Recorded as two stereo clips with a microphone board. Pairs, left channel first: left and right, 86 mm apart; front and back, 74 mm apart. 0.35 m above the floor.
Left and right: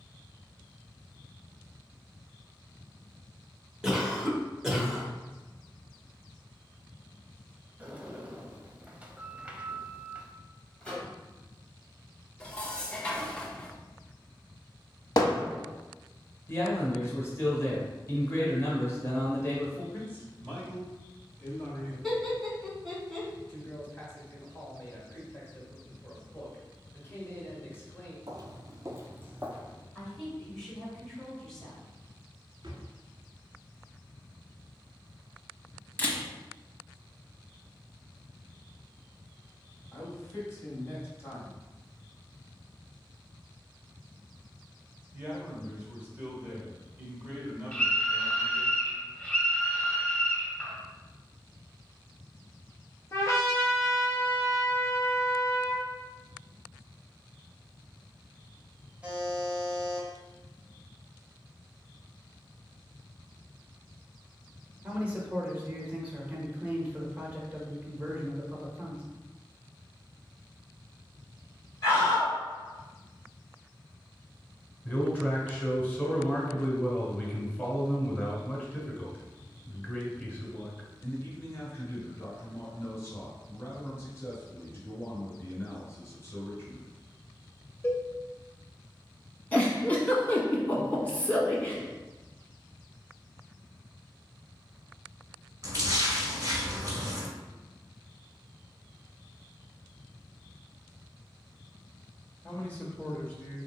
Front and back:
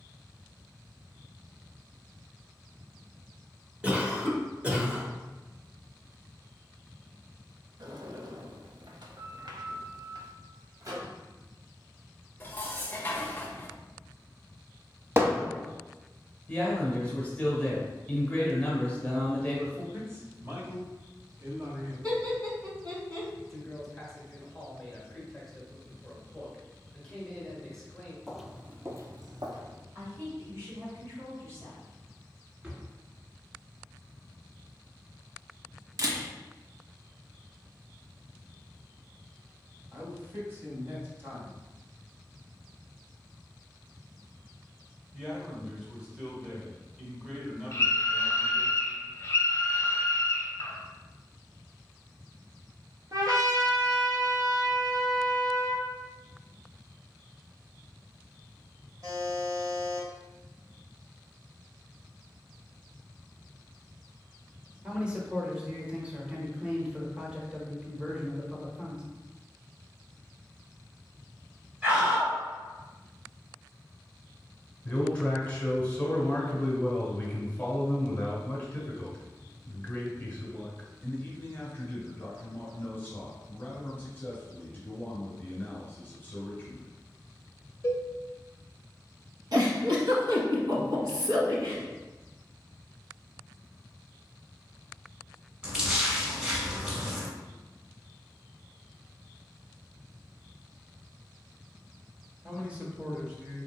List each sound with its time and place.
3.8 s a cough: 160° right, 0.8 m
7.8 s a sliding door: 165° right, 0.5 m
10.8 s a microwave: 165° left, 1.3 m
12.4 s dishes clattering: 25° left, 0.6 m
15.2 s hammering: 125° left, 0.7 m
16.5 s a man speaking: 60° left, 1.1 m
19.9 s a man speaking: 145° left, 1.6 m
22.0 s laughter: 175° left, 2.0 m
23.5 s a man speaking: 80° left, 1.3 m
28.3 s footsteps: 80° right, 0.5 m; by 29.8 s 170° right, 1.0 m
29.9 s a woman speaking: 170° left, 1.8 m
32.6 s a drawer: 110° right, 1.4 m
36.0 s a camera shutter: 155° left, 1.0 m
39.9 s a man speaking: 130° left, 1.5 m
45.1 s a man speaking: 120° right, 1.4 m
47.7 s a scream: 25° left, 1.3 m
53.1 s a trumpet: 145° left, 1.1 m
59.0 s a buzzer: 160° right, 1.4 m
64.8 s a man speaking: 130° right, 1.0 m
71.8 s a scream: 120° left, 1.7 m
74.8 s a man speaking: 50° left, 1.4 m
81.0 s a man speaking: 50° left, 1.2 m
87.8 s a cowbell: 35° left, 0.7 m
89.5 s a giggle: 160° left, 1.0 m
95.6 s a splash: 110° right, 1.6 m
102.4 s a man speaking: 130° left, 0.9 m